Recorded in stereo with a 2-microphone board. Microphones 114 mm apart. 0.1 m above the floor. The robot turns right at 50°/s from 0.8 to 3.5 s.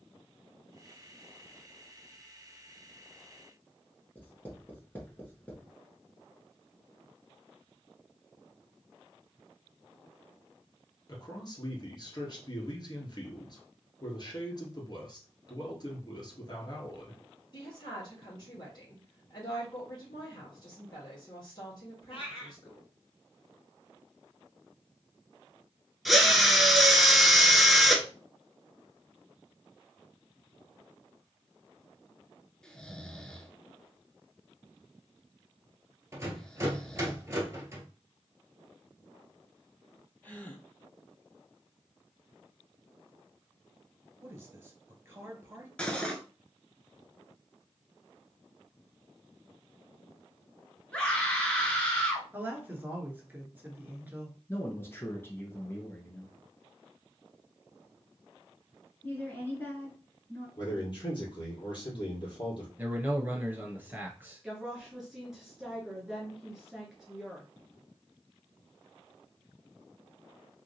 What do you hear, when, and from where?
4.2 s writing: 15° left (ahead or behind), 1.3 m
11.1 s a man speaking: 40° left (ahead or behind), 1.5 m
17.5 s a woman speaking: 45° left (ahead or behind), 2.5 m
22.1 s a cat meowing: 55° left (ahead or behind), 1.4 m
26.1 s a drill: centre (ahead or behind), 0.7 m
32.6 s snoring: 10° left (ahead or behind), 0.6 m
36.1 s a rattle: 25° right (ahead or behind), 1.4 m
40.2 s a gasp: 15° left (ahead or behind), 0.9 m
44.2 s a man speaking: 20° right (ahead or behind), 1.6 m
45.8 s cutlery clinking: 10° left (ahead or behind), 0.8 m
50.9 s a scream: 10° left (ahead or behind), 1.4 m
52.3 s a woman speaking: 15° right (ahead or behind), 1.2 m
54.5 s a man speaking: 20° left (ahead or behind), 1.2 m
59.0 s a woman speaking: 20° left (ahead or behind), 1.2 m
60.6 s a man speaking: 45° left (ahead or behind), 2.5 m
62.8 s a man speaking: 20° right (ahead or behind), 1.5 m
64.4 s a woman speaking: 5° right (ahead or behind), 1.5 m